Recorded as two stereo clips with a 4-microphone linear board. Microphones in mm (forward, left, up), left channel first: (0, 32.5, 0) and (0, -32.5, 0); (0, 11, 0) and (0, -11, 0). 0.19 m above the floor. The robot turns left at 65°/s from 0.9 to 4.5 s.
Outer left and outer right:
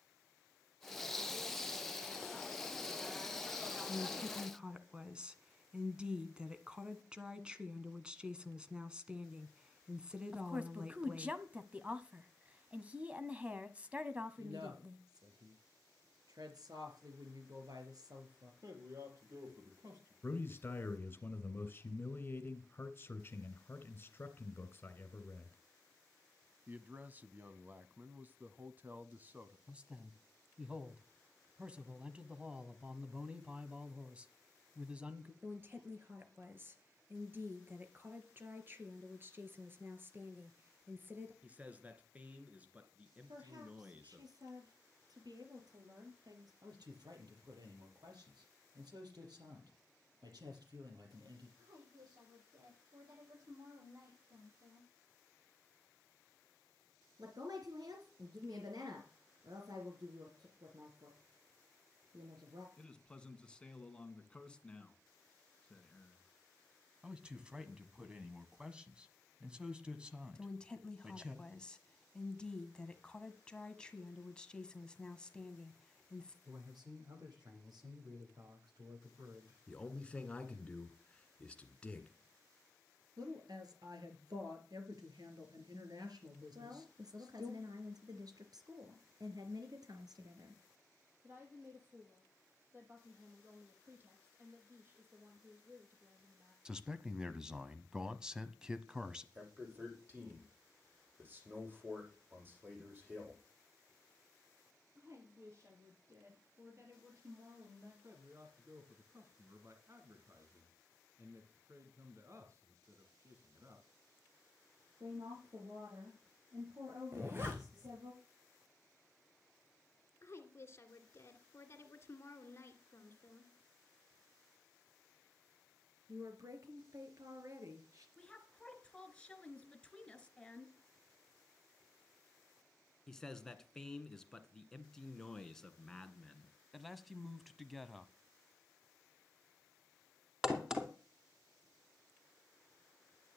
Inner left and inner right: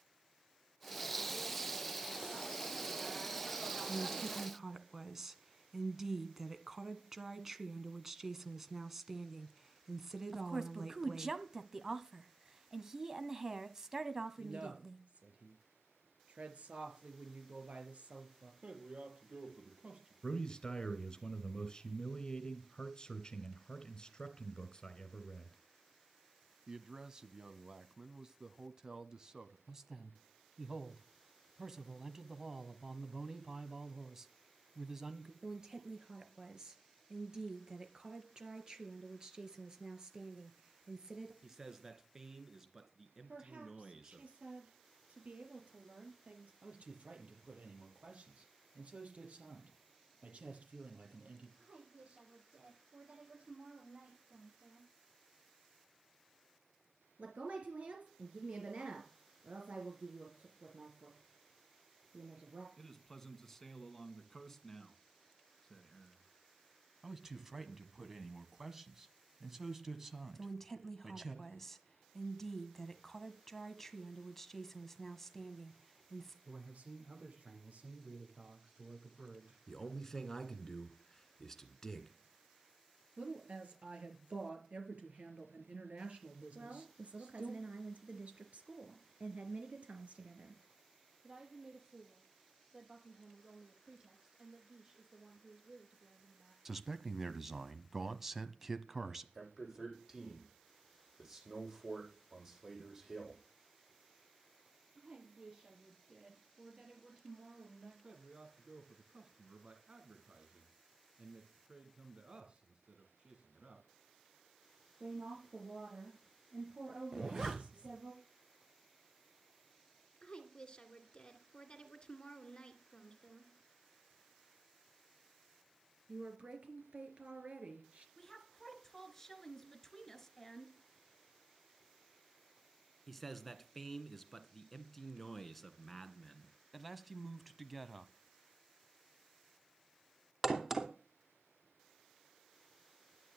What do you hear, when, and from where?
3.9 s a woman speaking: 25° left, 1.4 m; by 11.3 s 20° right, 1.4 m
10.3 s a woman speaking: 20° right (ahead or behind), 1.1 m
14.4 s a woman speaking: 65° right (ahead or behind), 3.5 m
18.6 s a man speaking: 60° right (ahead or behind), 5 m
20.2 s a man speaking: 30° left (ahead or behind), 1.9 m
26.7 s a man speaking: 25° right (ahead or behind), 1.0 m
29.7 s a man speaking: 15° right (ahead or behind), 1.6 m
35.4 s a woman speaking: 30° right (ahead or behind), 3 m
41.4 s a man speaking: 20° right (ahead or behind), 2 m
43.3 s a woman speaking: 65° right (ahead or behind), 4.5 m
46.6 s a man speaking: 70° right (ahead or behind), 5.5 m
51.6 s a woman speaking: 75° right (ahead or behind), 9 m
57.2 s a woman speaking: 65° right (ahead or behind), 3.5 m
62.8 s a man speaking: 15° left (ahead or behind), 2 m
67.0 s a man speaking: 15° right (ahead or behind), 1.7 m
70.3 s a woman speaking: 15° left (ahead or behind), 1.7 m
76.5 s a man speaking: 80° right, 9.5 m
79.7 s a man speaking: 15° left (ahead or behind), 2 m
83.2 s a woman speaking: 70° right (ahead or behind), 4 m
86.5 s a woman speaking: 70° right (ahead or behind), 3 m
91.2 s a woman speaking: 35° right (ahead or behind), 6 m
96.7 s a man speaking: 10° right (ahead or behind), 1.1 m
99.3 s a man speaking: 25° right (ahead or behind), 6.5 m
105.0 s a woman speaking: 45° right (ahead or behind), 4 m
108.0 s a man speaking: 45° right (ahead or behind), 2.5 m
115.0 s a woman speaking: 75° right (ahead or behind), 5.5 m
117.1 s a zipper: 35° right (ahead or behind), 3 m
120.2 s a woman speaking: 40° left (ahead or behind), 2.5 m
126.1 s a woman speaking: 55° right (ahead or behind), 3.5 m
128.2 s a woman speaking: 10° left (ahead or behind), 2.5 m
133.1 s a man speaking: 10° left (ahead or behind), 1.7 m
136.7 s a man speaking: centre (ahead or behind), 1.0 m
140.4 s a crack: 10° right (ahead or behind), 2.5 m